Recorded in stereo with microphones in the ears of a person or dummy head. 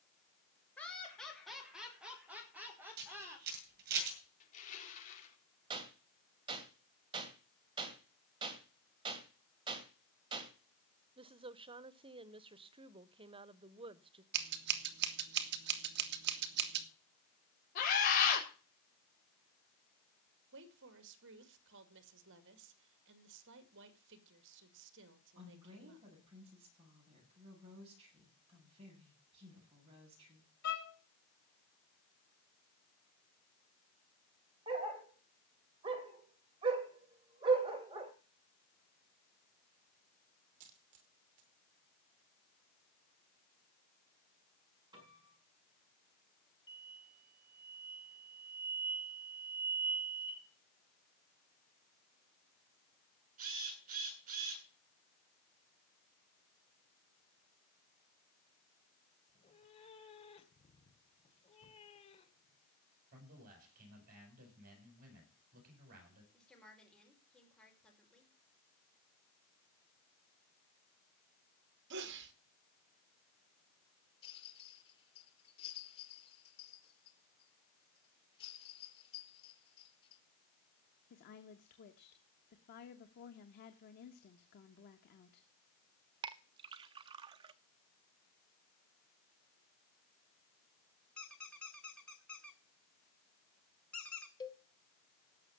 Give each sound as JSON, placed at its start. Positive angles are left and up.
{"t": 0.8, "sound": "laughter", "side_deg": 10, "distance_m": 2.5}
{"t": 3.0, "sound": "a camera shutter", "side_deg": -55, "distance_m": 9.5}
{"t": 4.4, "sound": "crushing", "side_deg": 45, "distance_m": 4.0}
{"t": 5.7, "sound": "a gunshot", "side_deg": -30, "distance_m": 2.5}
{"t": 11.2, "sound": "a woman speaking", "side_deg": -25, "distance_m": 0.7}
{"t": 14.3, "sound": "scissors", "side_deg": -60, "distance_m": 1.7}
{"t": 17.8, "sound": "a scream", "side_deg": 55, "distance_m": 5.0}
{"t": 20.5, "sound": "a woman speaking", "side_deg": -65, "distance_m": 2.5}
{"t": 25.4, "sound": "a woman speaking", "side_deg": -35, "distance_m": 8.0}
{"t": 30.6, "sound": "a violin", "side_deg": 55, "distance_m": 2.0}
{"t": 34.7, "sound": "a dog barking", "side_deg": -30, "distance_m": 2.5}
{"t": 40.6, "sound": "a dropped coin", "side_deg": -45, "distance_m": 1.4}
{"t": 44.9, "sound": "a piano", "side_deg": -25, "distance_m": 7.0}
{"t": 46.7, "sound": "an explosion", "side_deg": 25, "distance_m": 5.0}
{"t": 53.4, "sound": "a drill", "side_deg": -45, "distance_m": 9.5}
{"t": 59.3, "sound": "a cat meowing", "side_deg": 30, "distance_m": 2.0}
{"t": 63.1, "sound": "a man speaking", "side_deg": -50, "distance_m": 9.0}
{"t": 66.3, "sound": "a woman speaking", "side_deg": 5, "distance_m": 5.5}
{"t": 71.9, "sound": "a sneeze", "side_deg": -60, "distance_m": 2.5}
{"t": 74.2, "sound": "a rattle", "side_deg": 30, "distance_m": 5.0}
{"t": 81.1, "sound": "a woman speaking", "side_deg": 50, "distance_m": 1.2}
{"t": 86.2, "sound": "a clink", "side_deg": -30, "distance_m": 0.5}
{"t": 91.2, "sound": "a squeak", "side_deg": 0, "distance_m": 0.9}
{"t": 94.4, "sound": "a cowbell", "side_deg": 20, "distance_m": 1.6}